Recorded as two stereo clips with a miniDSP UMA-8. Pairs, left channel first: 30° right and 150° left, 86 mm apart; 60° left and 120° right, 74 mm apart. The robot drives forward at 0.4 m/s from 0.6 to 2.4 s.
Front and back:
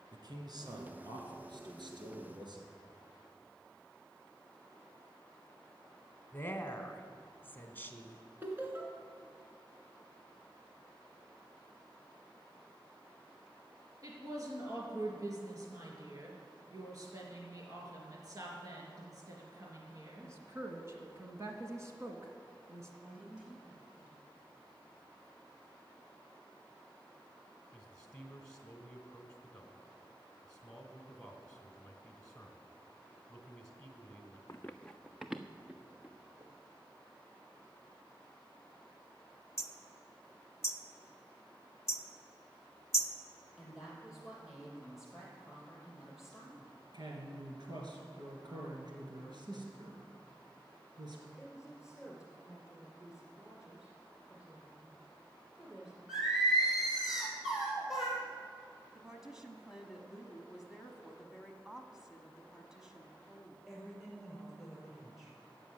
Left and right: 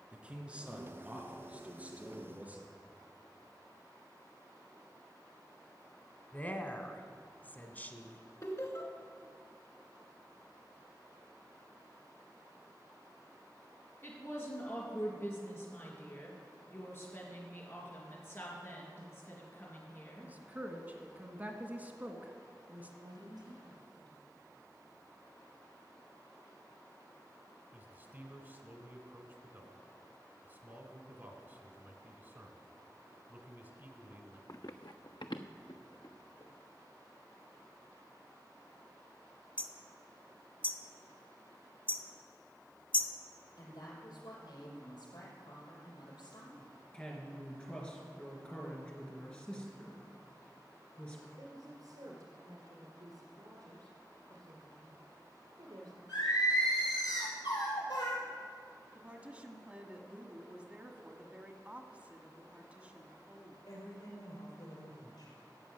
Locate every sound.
0.1 s a man speaking: 165° left, 1.9 m; by 2.7 s 170° left, 2.5 m
6.3 s a woman speaking: 15° left, 1.2 m
8.4 s laughter: 95° left, 2.5 m
14.0 s a woman speaking: 110° left, 3.5 m
20.2 s a woman speaking: straight behind, 1.6 m
23.0 s a woman speaking: 130° right, 5 m
27.7 s a man speaking: 100° right, 1.5 m
34.5 s running footsteps: 25° left, 0.6 m; by 36.5 s 80° left, 1.9 m
39.6 s hammering: 5° left, 0.7 m
43.6 s a woman speaking: 65° left, 5 m
46.9 s a woman speaking: 135° left, 3 m
51.4 s a woman speaking: 125° right, 2 m
56.1 s singing: 65° left, 3.5 m
59.0 s a woman speaking: 145° right, 1.2 m
63.7 s a woman speaking: 65° left, 5 m